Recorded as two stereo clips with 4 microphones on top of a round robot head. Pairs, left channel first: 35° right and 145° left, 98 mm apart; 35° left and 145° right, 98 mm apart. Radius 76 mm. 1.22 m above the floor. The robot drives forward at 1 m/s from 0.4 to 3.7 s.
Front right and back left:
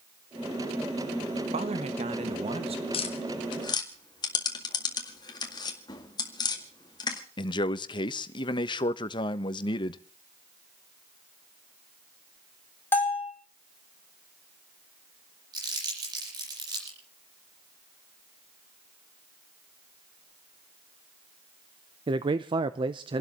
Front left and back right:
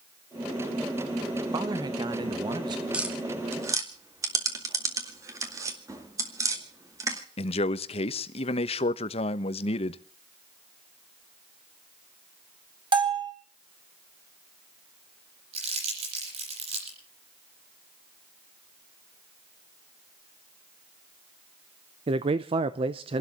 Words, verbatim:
Father had gone into water school. In Joe's case, even a shorter time was needed. In a great fireplace, ten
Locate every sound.
1.5 s a man speaking: 160° left, 1.3 m; by 2.8 s 170° left, 2.5 m
2.9 s tapping: 65° right, 2 m; by 7.2 s 85° right, 2.0 m
7.4 s a man speaking: 10° left, 1.0 m
12.9 s a bell: 105° right, 3.5 m
15.5 s crumpling: 165° right, 7.5 m
22.1 s a man speaking: 175° right, 0.7 m